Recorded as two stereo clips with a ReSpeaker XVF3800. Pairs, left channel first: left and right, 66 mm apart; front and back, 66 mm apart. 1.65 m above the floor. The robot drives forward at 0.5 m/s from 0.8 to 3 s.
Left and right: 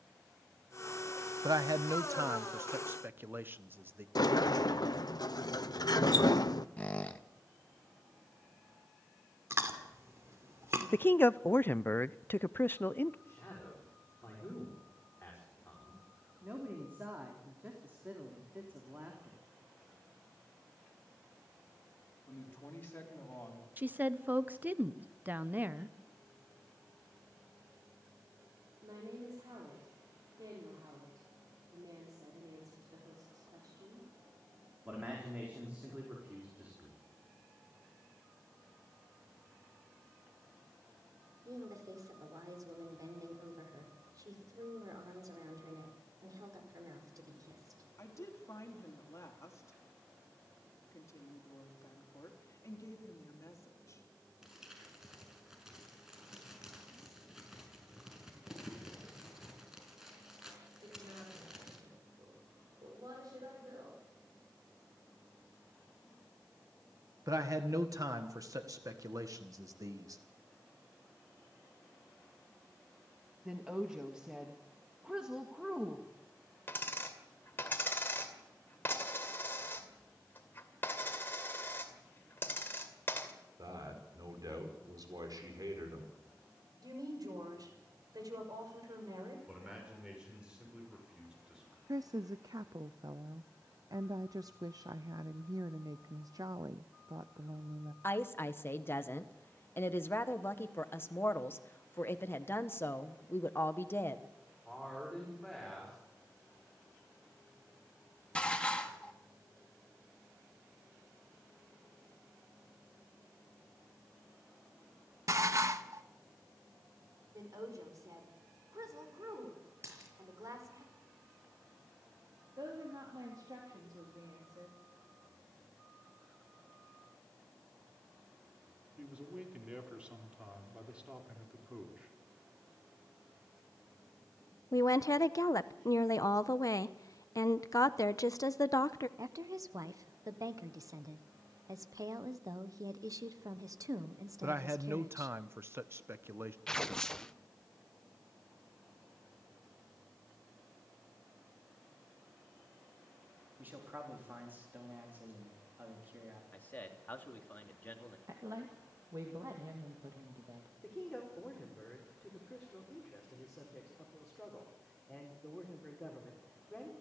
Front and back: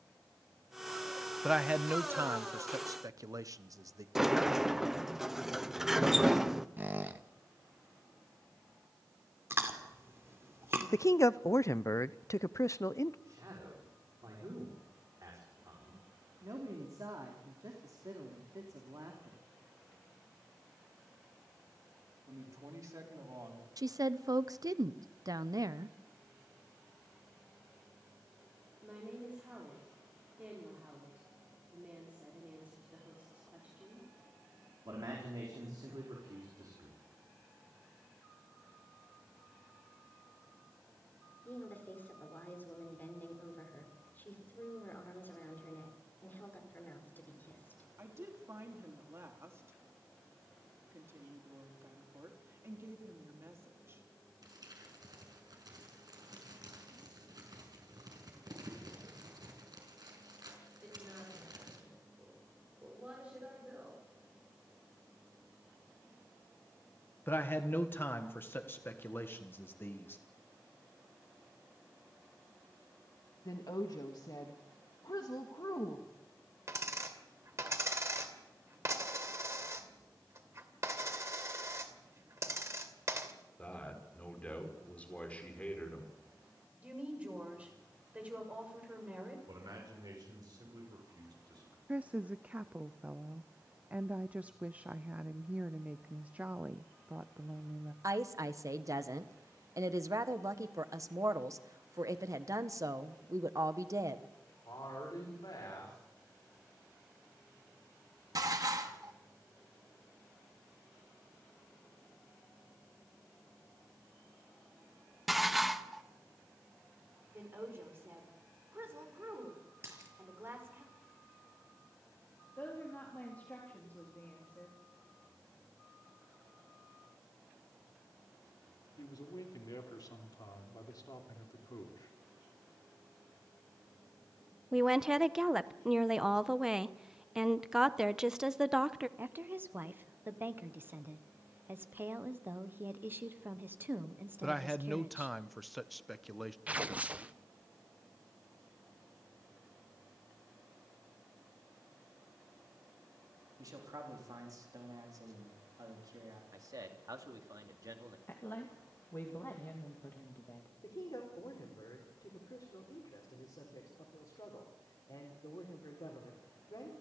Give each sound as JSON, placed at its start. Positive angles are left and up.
{"t": 1.4, "sound": "a man speaking", "azimuth_deg": -95, "distance_m": 0.6}
{"t": 4.2, "sound": "a sliding door", "azimuth_deg": 95, "distance_m": 0.7}
{"t": 6.8, "sound": "a squeak", "azimuth_deg": 145, "distance_m": 1.0}
{"t": 9.5, "sound": "chewing", "azimuth_deg": -130, "distance_m": 2.5}
{"t": 10.9, "sound": "a man speaking", "azimuth_deg": 35, "distance_m": 0.6}
{"t": 13.2, "sound": "a man speaking", "azimuth_deg": 150, "distance_m": 5.5}
{"t": 16.4, "sound": "a woman speaking", "azimuth_deg": -150, "distance_m": 3.0}
{"t": 22.3, "sound": "a man speaking", "azimuth_deg": 150, "distance_m": 4.5}
{"t": 23.8, "sound": "a woman speaking", "azimuth_deg": -150, "distance_m": 0.9}
{"t": 28.8, "sound": "a woman speaking", "azimuth_deg": -110, "distance_m": 4.5}
{"t": 34.9, "sound": "a man speaking", "azimuth_deg": -155, "distance_m": 5.0}
{"t": 41.5, "sound": "a woman speaking", "azimuth_deg": -60, "distance_m": 5.0}
{"t": 48.0, "sound": "a woman speaking", "azimuth_deg": 130, "distance_m": 3.0}
{"t": 54.4, "sound": "crumpling", "azimuth_deg": -170, "distance_m": 5.5}
{"t": 60.8, "sound": "a woman speaking", "azimuth_deg": -110, "distance_m": 6.0}
{"t": 67.3, "sound": "a man speaking", "azimuth_deg": -55, "distance_m": 1.5}
{"t": 73.5, "sound": "a woman speaking", "azimuth_deg": -10, "distance_m": 1.8}
{"t": 76.7, "sound": "a dropped coin", "azimuth_deg": 145, "distance_m": 2.5}
{"t": 83.6, "sound": "a man speaking", "azimuth_deg": -70, "distance_m": 5.0}
{"t": 86.8, "sound": "a woman speaking", "azimuth_deg": -110, "distance_m": 6.5}
{"t": 89.5, "sound": "a man speaking", "azimuth_deg": -165, "distance_m": 6.5}
{"t": 91.9, "sound": "a woman speaking", "azimuth_deg": -110, "distance_m": 0.7}
{"t": 98.0, "sound": "a woman speaking", "azimuth_deg": 145, "distance_m": 1.3}
{"t": 104.7, "sound": "a woman speaking", "azimuth_deg": -5, "distance_m": 6.0}
{"t": 108.3, "sound": "dishes clattering", "azimuth_deg": 165, "distance_m": 1.9}
{"t": 115.3, "sound": "dishes clattering", "azimuth_deg": -90, "distance_m": 1.1}
{"t": 117.3, "sound": "a woman speaking", "azimuth_deg": -125, "distance_m": 5.5}
{"t": 119.8, "sound": "a dropped coin", "azimuth_deg": -130, "distance_m": 6.0}
{"t": 122.6, "sound": "a woman speaking", "azimuth_deg": -65, "distance_m": 4.0}
{"t": 129.0, "sound": "a man speaking", "azimuth_deg": -15, "distance_m": 3.5}
{"t": 134.7, "sound": "a woman speaking", "azimuth_deg": 100, "distance_m": 0.8}
{"t": 139.2, "sound": "a woman speaking", "azimuth_deg": -120, "distance_m": 1.2}
{"t": 144.4, "sound": "a man speaking", "azimuth_deg": -90, "distance_m": 0.6}
{"t": 146.7, "sound": "tearing paper", "azimuth_deg": 155, "distance_m": 0.5}
{"t": 153.6, "sound": "a man speaking", "azimuth_deg": -150, "distance_m": 3.5}
{"t": 156.5, "sound": "a man speaking", "azimuth_deg": 155, "distance_m": 2.5}
{"t": 158.3, "sound": "a woman speaking", "azimuth_deg": -55, "distance_m": 2.5}
{"t": 160.8, "sound": "a man speaking", "azimuth_deg": 5, "distance_m": 4.0}